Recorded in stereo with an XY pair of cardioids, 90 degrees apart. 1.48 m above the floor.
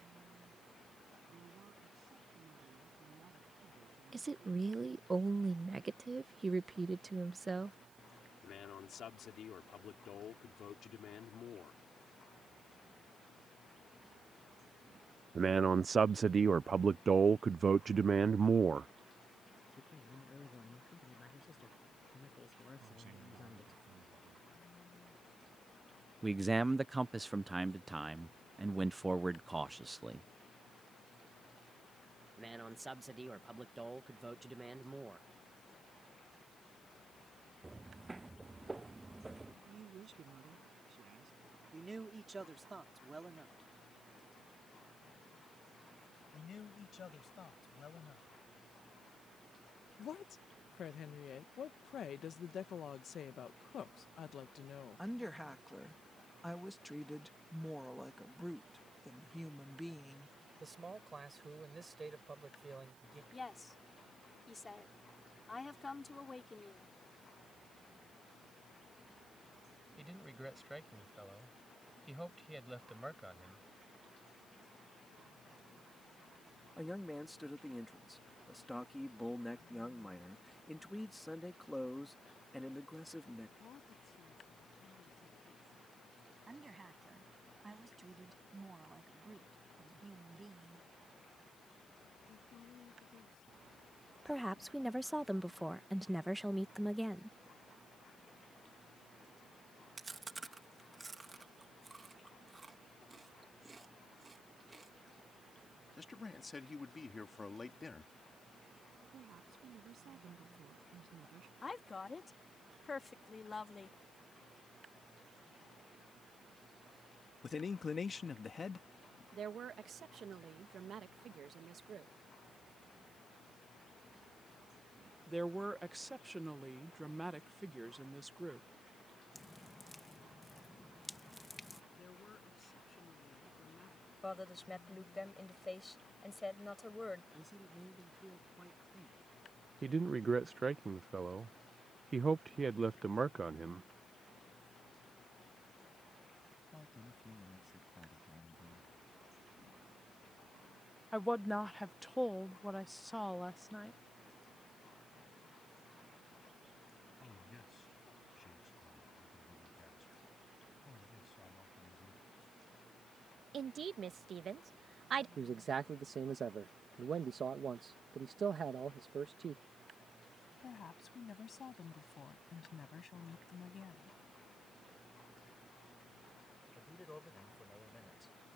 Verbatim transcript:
Is it really only negative? He repeated to himself. Man on subsidy or public dole could vote to demand more. The man on subsidy or public dole could vote to demand more. We examined the compass from time to time and went forward cautiously. The man on subsidy or public dole could vote to demand more. You wish, good mother, she asked. We knew each other's thoughts well enough. We knew each other's thoughts well enough. What? cried Henriette. What, pray, does the Decalogue say about cooks? I'd like to know. Under Hackler, I was treated more like a brute than a human being. The small class who, in this state of public feeling, begin... Yes, he said. I have come to awaken you. He didn't regret striking the fellow. He hoped he had left a mark on him. A young man stood at the entrance, a stocky, bull-necked young miner, in tweed Sunday clothes and an aggressive neck. Under Hackler, I was treated more like a brute than a human being. Perhaps we never saw them before, and never shall meet them again. Mister Brandt said he would be here for a late dinner. Perhaps we never saw them before, and never shall... I've got it. Perfectly lovely. With an inclination of the head. There were exceptionally dramatic figures in this group. There were exceptionally dramatic figures in this group. There were exceptionally dramatic. Father de Smet looked them in the face and said not a word. And said it made him feel quite clean. He didn't regret striking the fellow. He hoped he had left a mark on him. I would not have told what I saw last night. Oh, yes, she exclaimed with a little gasp. Oh, yes, I often do. Indeed, Miss Stevens. I'd... He was exactly the same as ever, and Wendy saw at once, but he still had all his first teeth. Perhaps we never saw them before, and never shall meet them again. I brooded over them for another minute.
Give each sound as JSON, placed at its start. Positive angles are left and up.
{"t": 1.3, "sound": "a woman speaking", "azimuth_deg": -60}
{"t": 4.1, "sound": "a woman speaking", "azimuth_deg": -30}
{"t": 8.4, "sound": "a man speaking", "azimuth_deg": 65}
{"t": 15.3, "sound": "a man speaking", "azimuth_deg": -45}
{"t": 19.7, "sound": "a man speaking", "azimuth_deg": 30}
{"t": 22.8, "sound": "a man speaking", "azimuth_deg": -70}
{"t": 26.2, "sound": "a man speaking", "azimuth_deg": -20}
{"t": 32.4, "sound": "a man speaking", "azimuth_deg": -20}
{"t": 37.6, "sound": "footsteps", "azimuth_deg": -20}
{"t": 39.6, "sound": "a man speaking", "azimuth_deg": -60}
{"t": 41.7, "sound": "a man speaking", "azimuth_deg": -30}
{"t": 46.3, "sound": "a man speaking", "azimuth_deg": 50}
{"t": 50.0, "sound": "a woman speaking", "azimuth_deg": 60}
{"t": 55.0, "sound": "a woman speaking", "azimuth_deg": 0}
{"t": 60.6, "sound": "a man speaking", "azimuth_deg": -35}
{"t": 63.3, "sound": "a woman speaking", "azimuth_deg": 25}
{"t": 70.0, "sound": "a man speaking", "azimuth_deg": -5}
{"t": 76.8, "sound": "a man speaking", "azimuth_deg": 5}
{"t": 83.6, "sound": "a woman speaking", "azimuth_deg": 60}
{"t": 86.5, "sound": "a woman speaking", "azimuth_deg": -30}
{"t": 92.3, "sound": "a woman speaking", "azimuth_deg": 60}
{"t": 94.2, "sound": "a woman speaking", "azimuth_deg": -5}
{"t": 100.0, "sound": "chewing", "azimuth_deg": -30}
{"t": 106.0, "sound": "a man speaking", "azimuth_deg": 25}
{"t": 109.1, "sound": "a woman speaking", "azimuth_deg": -70}
{"t": 111.6, "sound": "a woman speaking", "azimuth_deg": 30}
{"t": 117.4, "sound": "a man speaking", "azimuth_deg": 40}
{"t": 119.3, "sound": "a woman speaking", "azimuth_deg": -65}
{"t": 125.3, "sound": "a woman speaking", "azimuth_deg": -15}
{"t": 129.3, "sound": "dripping", "azimuth_deg": 10}
{"t": 131.9, "sound": "a woman speaking", "azimuth_deg": 45}
{"t": 134.2, "sound": "a woman speaking", "azimuth_deg": 15}
{"t": 137.3, "sound": "a man speaking", "azimuth_deg": -10}
{"t": 139.8, "sound": "a man speaking", "azimuth_deg": -35}
{"t": 146.7, "sound": "a man speaking", "azimuth_deg": 20}
{"t": 151.1, "sound": "a woman speaking", "azimuth_deg": 0}
{"t": 157.2, "sound": "a man speaking", "azimuth_deg": 30}
{"t": 163.5, "sound": "a woman speaking", "azimuth_deg": -60}
{"t": 165.4, "sound": "a man speaking", "azimuth_deg": -55}
{"t": 170.6, "sound": "a woman speaking", "azimuth_deg": 50}
{"t": 176.8, "sound": "a man speaking", "azimuth_deg": 10}